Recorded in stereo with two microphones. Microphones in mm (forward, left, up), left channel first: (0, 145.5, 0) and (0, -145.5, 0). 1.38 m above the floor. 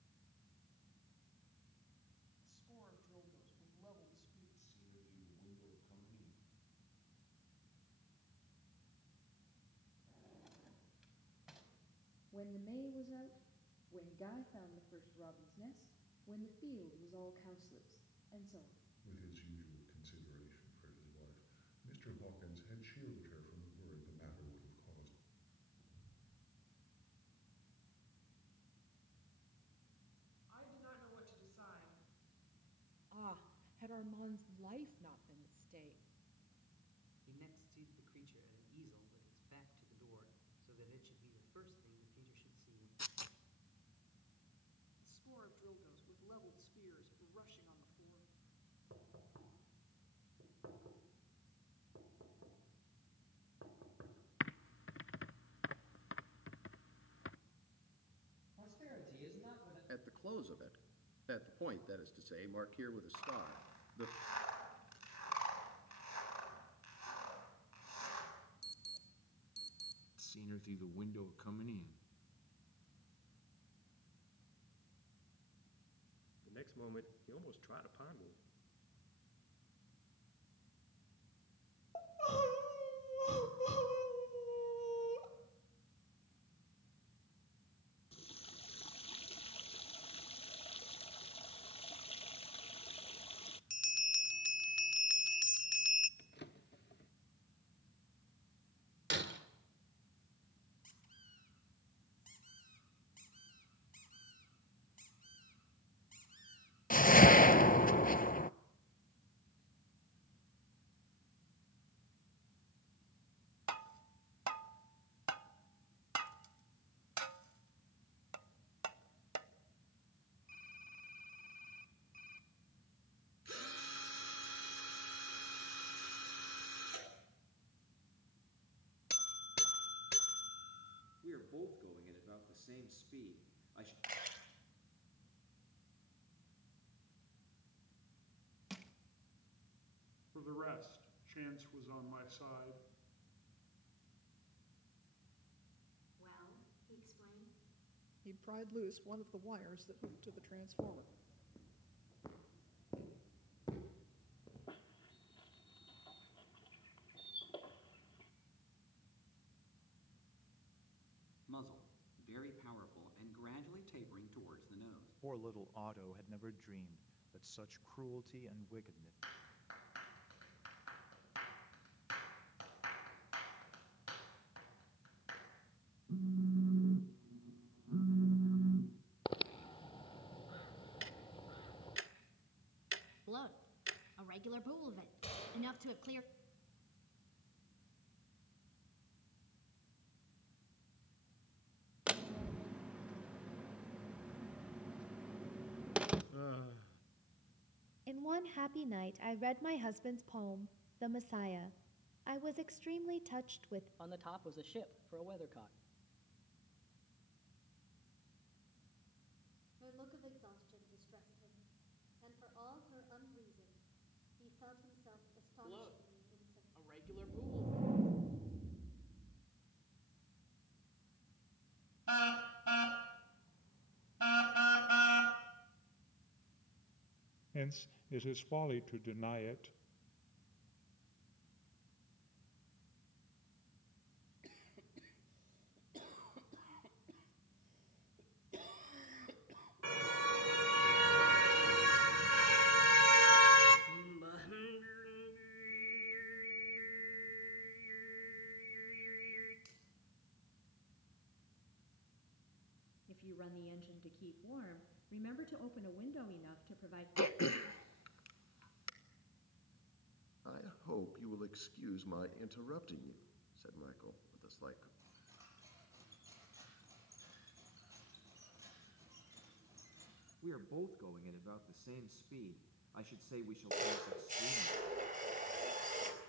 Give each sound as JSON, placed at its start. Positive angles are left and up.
{"t": 2.4, "sound": "a woman speaking", "side_deg": 0, "distance_m": 7.5}
{"t": 4.6, "sound": "a man speaking", "side_deg": 25, "distance_m": 8.5}
{"t": 10.1, "sound": "a drawer", "side_deg": 0, "distance_m": 5.5}
{"t": 12.3, "sound": "a woman speaking", "side_deg": 10, "distance_m": 3.5}
{"t": 19.0, "sound": "a man speaking", "side_deg": 35, "distance_m": 6.5}
{"t": 24.1, "sound": "footsteps", "side_deg": 15, "distance_m": 6.5}
{"t": 30.5, "sound": "a woman speaking", "side_deg": -65, "distance_m": 8.5}
{"t": 33.1, "sound": "a woman speaking", "side_deg": -30, "distance_m": 1.9}
{"t": 37.3, "sound": "a man speaking", "side_deg": -75, "distance_m": 4.0}
{"t": 43.0, "sound": "tearing paper", "side_deg": 65, "distance_m": 0.9}
{"t": 45.0, "sound": "a woman speaking", "side_deg": 80, "distance_m": 3.5}
{"t": 48.9, "sound": "knocking", "side_deg": -50, "distance_m": 4.5}
{"t": 54.4, "sound": "typing on a keyboard", "side_deg": 45, "distance_m": 0.5}
{"t": 58.6, "sound": "a man speaking", "side_deg": -25, "distance_m": 9.0}
{"t": 59.9, "sound": "a man speaking", "side_deg": -45, "distance_m": 2.0}
{"t": 63.1, "sound": "a zipper", "side_deg": -70, "distance_m": 7.0}
{"t": 68.6, "sound": "an alarm", "side_deg": 35, "distance_m": 2.0}
{"t": 70.2, "sound": "a man speaking", "side_deg": 65, "distance_m": 1.4}
{"t": 76.4, "sound": "a man speaking", "side_deg": 50, "distance_m": 2.0}
{"t": 82.0, "sound": "crying", "side_deg": 25, "distance_m": 3.5}
{"t": 88.1, "sound": "a running tap", "side_deg": 20, "distance_m": 0.7}
{"t": 93.7, "sound": "a bell", "side_deg": 60, "distance_m": 0.7}
{"t": 96.2, "sound": "a drawer", "side_deg": 35, "distance_m": 1.1}
{"t": 99.1, "sound": "breaking glass", "side_deg": -40, "distance_m": 2.5}
{"t": 100.8, "sound": "a squeak", "side_deg": 25, "distance_m": 3.5}
{"t": 106.9, "sound": "a whoosh", "side_deg": 30, "distance_m": 0.6}
{"t": 113.7, "sound": "tapping", "side_deg": -75, "distance_m": 0.7}
{"t": 120.5, "sound": "typing on a keyboard", "side_deg": 30, "distance_m": 1.2}
{"t": 123.5, "sound": "a drill", "side_deg": -60, "distance_m": 4.5}
{"t": 129.1, "sound": "a buzzer", "side_deg": 35, "distance_m": 2.0}
{"t": 131.2, "sound": "a man speaking", "side_deg": -45, "distance_m": 3.0}
{"t": 134.0, "sound": "a camera shutter", "side_deg": -30, "distance_m": 4.5}
{"t": 138.7, "sound": "crushing", "side_deg": 0, "distance_m": 1.6}
{"t": 140.3, "sound": "a man speaking", "side_deg": -80, "distance_m": 3.5}
{"t": 146.2, "sound": "a woman speaking", "side_deg": 65, "distance_m": 6.0}
{"t": 148.2, "sound": "a woman speaking", "side_deg": -25, "distance_m": 1.5}
{"t": 150.0, "sound": "footsteps", "side_deg": 5, "distance_m": 3.5}
{"t": 154.7, "sound": "a squeak", "side_deg": 15, "distance_m": 1.8}
{"t": 161.5, "sound": "a man speaking", "side_deg": 80, "distance_m": 3.0}
{"t": 165.2, "sound": "a man speaking", "side_deg": 0, "distance_m": 1.0}
{"t": 169.2, "sound": "a clap", "side_deg": 55, "distance_m": 7.0}
{"t": 176.1, "sound": "a phone buzzing", "side_deg": -75, "distance_m": 1.6}
{"t": 179.2, "sound": "breathing", "side_deg": 15, "distance_m": 1.0}
{"t": 181.0, "sound": "ticking", "side_deg": -45, "distance_m": 1.3}
{"t": 183.3, "sound": "a woman speaking", "side_deg": -75, "distance_m": 1.8}
{"t": 185.2, "sound": "a gunshot", "side_deg": 20, "distance_m": 5.0}
{"t": 192.1, "sound": "a door slam", "side_deg": -5, "distance_m": 0.9}
{"t": 196.3, "sound": "laughter", "side_deg": 50, "distance_m": 1.1}
{"t": 198.1, "sound": "a woman speaking", "side_deg": -25, "distance_m": 1.1}
{"t": 204.0, "sound": "a man speaking", "side_deg": -5, "distance_m": 1.6}
{"t": 209.8, "sound": "a woman speaking", "side_deg": -15, "distance_m": 4.5}
{"t": 215.6, "sound": "a woman speaking", "side_deg": 0, "distance_m": 5.0}
{"t": 217.1, "sound": "a whoosh", "side_deg": -25, "distance_m": 1.5}
{"t": 222.1, "sound": "a car horn", "side_deg": -80, "distance_m": 5.5}
{"t": 227.5, "sound": "a man speaking", "side_deg": 25, "distance_m": 1.0}
{"t": 234.4, "sound": "a cough", "side_deg": -25, "distance_m": 2.5}
{"t": 239.8, "sound": "a car horn", "side_deg": -60, "distance_m": 2.5}
{"t": 243.9, "sound": "singing", "side_deg": 50, "distance_m": 1.9}
{"t": 249.7, "sound": "a finger snap", "side_deg": -75, "distance_m": 7.5}
{"t": 253.1, "sound": "a woman speaking", "side_deg": 55, "distance_m": 2.0}
{"t": 257.2, "sound": "throat clearing", "side_deg": 65, "distance_m": 1.2}
{"t": 260.4, "sound": "a man speaking", "side_deg": 60, "distance_m": 1.9}
{"t": 265.0, "sound": "a squeak", "side_deg": -10, "distance_m": 7.5}
{"t": 270.4, "sound": "a man speaking", "side_deg": -70, "distance_m": 1.5}
{"t": 273.7, "sound": "a camera shutter", "side_deg": -25, "distance_m": 4.5}